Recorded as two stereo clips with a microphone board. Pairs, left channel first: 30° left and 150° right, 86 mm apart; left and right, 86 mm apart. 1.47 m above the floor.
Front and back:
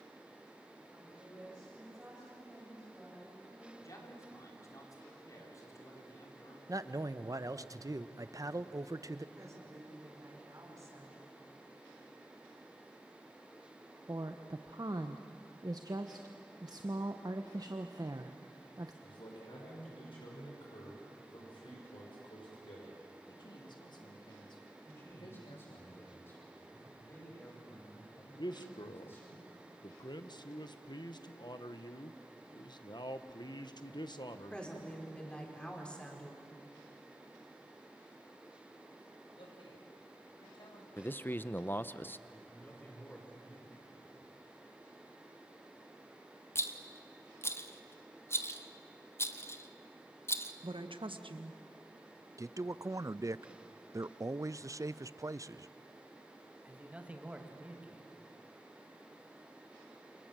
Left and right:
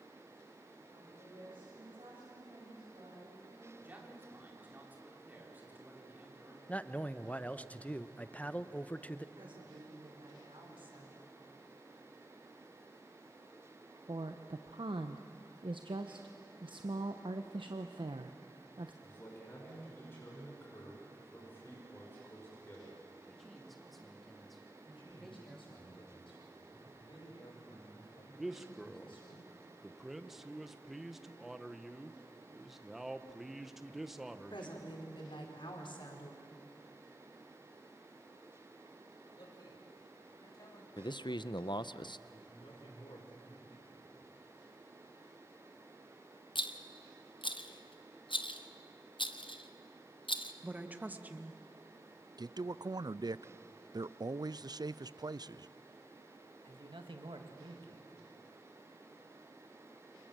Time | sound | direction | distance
0.9 | a woman speaking | 75° right | 8 m
3.8 | a man speaking | 20° right | 4.5 m
6.7 | a man speaking | 165° left | 0.9 m
9.3 | a woman speaking | 95° right | 6 m
14.1 | a woman speaking | 105° right | 1.0 m
19.0 | a man speaking | 25° left | 6 m
23.3 | a man speaking | straight ahead | 2.5 m
24.8 | a man speaking | 85° left | 7.5 m
28.4 | a man speaking | 5° right | 1.2 m
34.5 | a woman speaking | 110° left | 4.5 m
39.3 | a man speaking | 50° left | 6.5 m
41.0 | a man speaking | 90° left | 0.7 m
42.3 | a man speaking | 90° left | 6 m
46.5 | a rattle | 90° left | 1.0 m
50.6 | a woman speaking | 160° right | 1.5 m
52.4 | a man speaking | 110° right | 0.5 m
56.6 | a man speaking | 75° right | 2.5 m